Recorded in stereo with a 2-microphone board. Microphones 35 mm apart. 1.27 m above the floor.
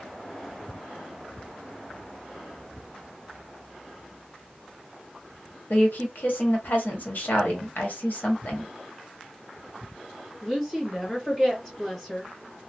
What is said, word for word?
Though you keep kissing the peasants and shouting, I see something. Lucy never forgets, bless her.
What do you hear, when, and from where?
5.7 s a woman speaking: 60° left (ahead or behind), 1.1 m
10.4 s a woman speaking: 5° right (ahead or behind), 1.2 m